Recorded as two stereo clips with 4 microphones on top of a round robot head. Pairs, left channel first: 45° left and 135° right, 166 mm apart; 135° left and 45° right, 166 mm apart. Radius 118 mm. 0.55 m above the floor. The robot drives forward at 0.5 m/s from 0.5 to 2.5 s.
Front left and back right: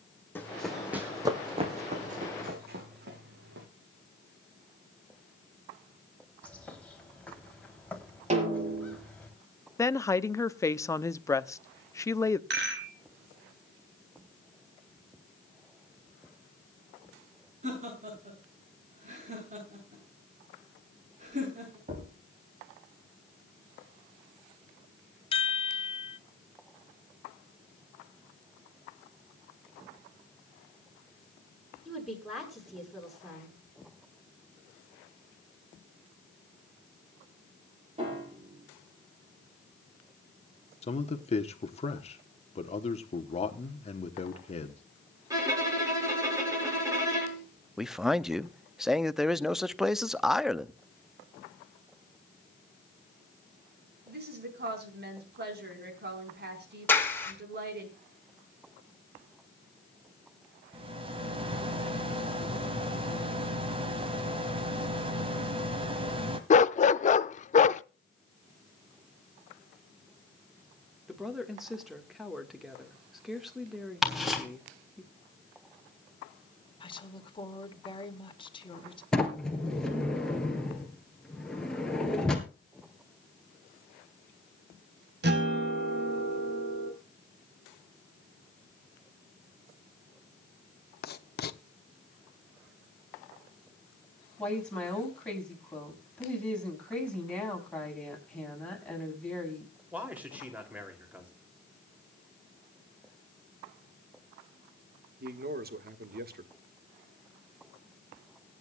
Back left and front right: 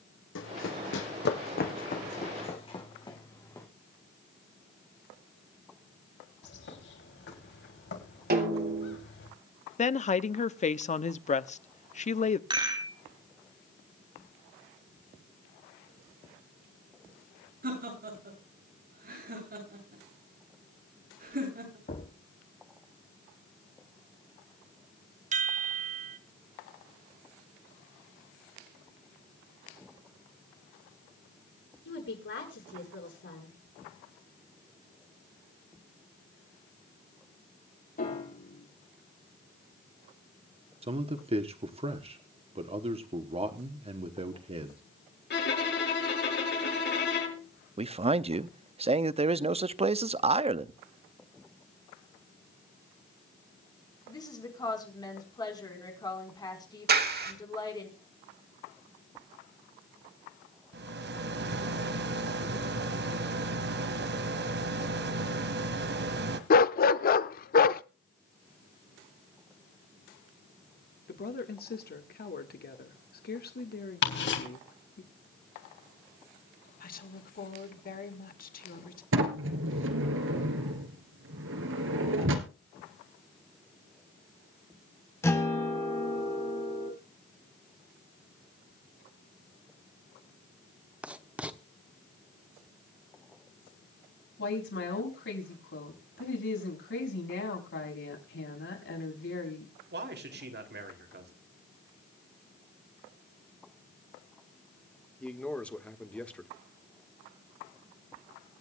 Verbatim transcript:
Then, hiding her face on his breast, she lay He would be glad to see his little son. Some of the fish were fresh, but others were rotten and without heads. We find you saying that there is no such place as Ireland. This is the cause of men's pleasure in recalling past evils and delighting. The brother and sister cowered together, scarcely daring to breathe. I shall look forward very much to your return. Why, it's my own crazy quilt. But it isn't crazy now, cried Aunt Hannah, and a very... Why should she not marry her cousin? He ignores what happened yesterday.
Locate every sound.
0.3 s running footsteps: 125° left, 2.5 m; by 3.7 s 150° right, 4.5 m
6.4 s a bird: 130° left, 3.5 m
8.3 s a snare drum: 80° right, 5 m
9.8 s a woman speaking: 115° left, 0.8 m
12.5 s a rattle: 110° right, 5 m
17.6 s laughter: 80° right, 9 m
21.9 s a thud: straight behind, 6 m
25.3 s a chime: 5° right, 1.4 m
31.9 s a woman speaking: 140° left, 8 m
38.0 s a piano: 170° left, 9.5 m
40.8 s a man speaking: straight ahead, 1.2 m
45.3 s a violin: 155° left, 6.5 m
47.8 s a man speaking: 45° right, 0.7 m
54.1 s a woman speaking: 160° right, 5 m
56.9 s a clap: 30° right, 2.5 m
60.7 s a rattle: 70° right, 1.3 m
66.5 s a dog barking: 95° left, 0.6 m
71.1 s a woman speaking: 140° left, 1.8 m
74.0 s ticking: 140° left, 3.5 m
76.8 s a woman speaking: 105° left, 2.5 m
79.1 s a sliding door: 40° right, 1.7 m
85.2 s a guitar: 150° right, 4.5 m
91.0 s writing: 35° left, 0.9 m
94.4 s a woman speaking: 130° left, 6.5 m
99.9 s a man speaking: 50° right, 3 m
105.2 s a man speaking: 145° right, 1.7 m